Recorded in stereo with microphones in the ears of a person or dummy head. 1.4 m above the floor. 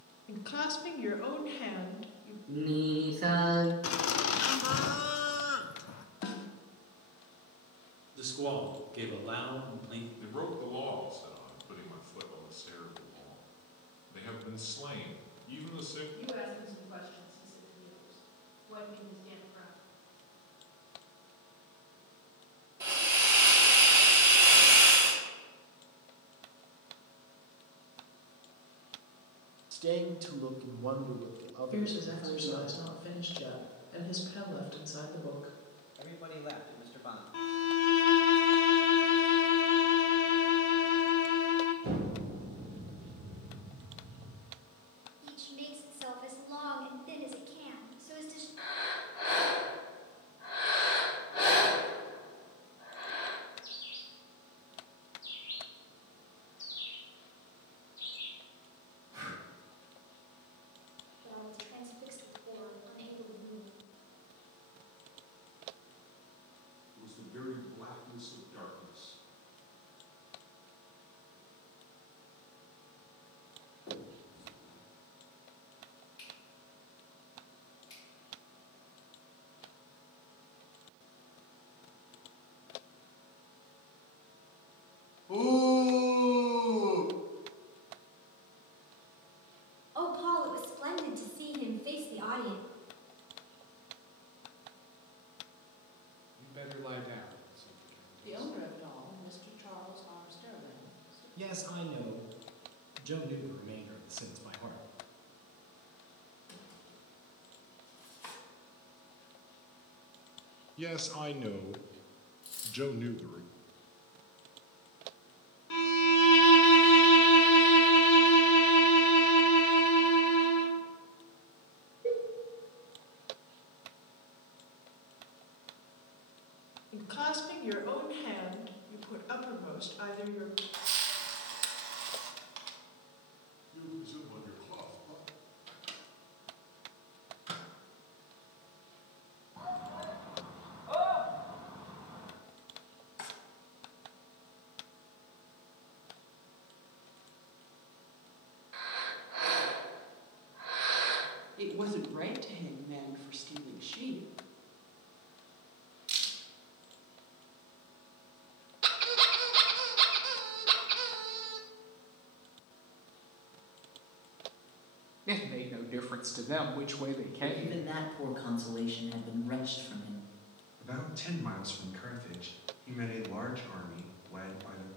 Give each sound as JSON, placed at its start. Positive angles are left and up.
{"t": 0.3, "sound": "a woman speaking", "side_deg": 50, "distance_m": 1.0}
{"t": 2.5, "sound": "singing", "side_deg": -45, "distance_m": 0.7}
{"t": 3.8, "sound": "laughter", "side_deg": 65, "distance_m": 0.5}
{"t": 6.2, "sound": "a snare drum", "side_deg": 65, "distance_m": 0.8}
{"t": 8.2, "sound": "a man speaking", "side_deg": -60, "distance_m": 1.6}
{"t": 10.2, "sound": "a man speaking", "side_deg": 65, "distance_m": 2.0}
{"t": 16.1, "sound": "a woman speaking", "side_deg": 50, "distance_m": 2.5}
{"t": 22.8, "sound": "a hiss", "side_deg": -15, "distance_m": 1.7}
{"t": 29.7, "sound": "a man speaking", "side_deg": -75, "distance_m": 0.8}
{"t": 31.7, "sound": "a woman speaking", "side_deg": 60, "distance_m": 2.5}
{"t": 36.0, "sound": "a man speaking", "side_deg": 25, "distance_m": 0.7}
{"t": 37.3, "sound": "a violin", "side_deg": 60, "distance_m": 0.5}
{"t": 41.8, "sound": "an explosion", "side_deg": -45, "distance_m": 0.8}
{"t": 45.2, "sound": "a woman speaking", "side_deg": -40, "distance_m": 1.6}
{"t": 48.6, "sound": "breathing", "side_deg": 25, "distance_m": 2.0}
{"t": 53.6, "sound": "a bird", "side_deg": 20, "distance_m": 2.0}
{"t": 59.1, "sound": "breathing", "side_deg": -15, "distance_m": 2.0}
{"t": 61.2, "sound": "a woman speaking", "side_deg": -60, "distance_m": 1.7}
{"t": 67.0, "sound": "a man speaking", "side_deg": 10, "distance_m": 3.0}
{"t": 73.9, "sound": "a finger snap", "side_deg": 25, "distance_m": 3.0}
{"t": 85.3, "sound": "a shout", "side_deg": 25, "distance_m": 0.8}
{"t": 90.0, "sound": "a woman speaking", "side_deg": -20, "distance_m": 1.8}
{"t": 96.4, "sound": "a man speaking", "side_deg": -25, "distance_m": 1.0}
{"t": 98.2, "sound": "a woman speaking", "side_deg": 20, "distance_m": 2.5}
{"t": 101.4, "sound": "a man speaking", "side_deg": -80, "distance_m": 1.2}
{"t": 106.5, "sound": "a drawer", "side_deg": 15, "distance_m": 2.5}
{"t": 110.8, "sound": "a man speaking", "side_deg": 0, "distance_m": 0.5}
{"t": 112.4, "sound": "a dropped coin", "side_deg": 30, "distance_m": 2.5}
{"t": 115.7, "sound": "a violin", "side_deg": 65, "distance_m": 1.0}
{"t": 122.0, "sound": "a cowbell", "side_deg": -5, "distance_m": 2.0}
{"t": 126.9, "sound": "a woman speaking", "side_deg": 60, "distance_m": 1.5}
{"t": 130.6, "sound": "a camera shutter", "side_deg": -55, "distance_m": 0.8}
{"t": 133.7, "sound": "a man speaking", "side_deg": 60, "distance_m": 2.0}
{"t": 135.7, "sound": "a microwave", "side_deg": -35, "distance_m": 0.6}
{"t": 139.6, "sound": "a shout", "side_deg": -15, "distance_m": 1.2}
{"t": 143.2, "sound": "a drawer", "side_deg": 50, "distance_m": 0.9}
{"t": 148.7, "sound": "breathing", "side_deg": -85, "distance_m": 0.7}
{"t": 151.6, "sound": "a woman speaking", "side_deg": -65, "distance_m": 1.2}
{"t": 156.1, "sound": "a crack", "side_deg": -55, "distance_m": 1.7}
{"t": 158.8, "sound": "a squeak", "side_deg": -55, "distance_m": 0.7}
{"t": 165.3, "sound": "a woman speaking", "side_deg": -10, "distance_m": 0.6}
{"t": 167.4, "sound": "a man speaking", "side_deg": 15, "distance_m": 2.0}
{"t": 170.8, "sound": "a man speaking", "side_deg": 10, "distance_m": 2.0}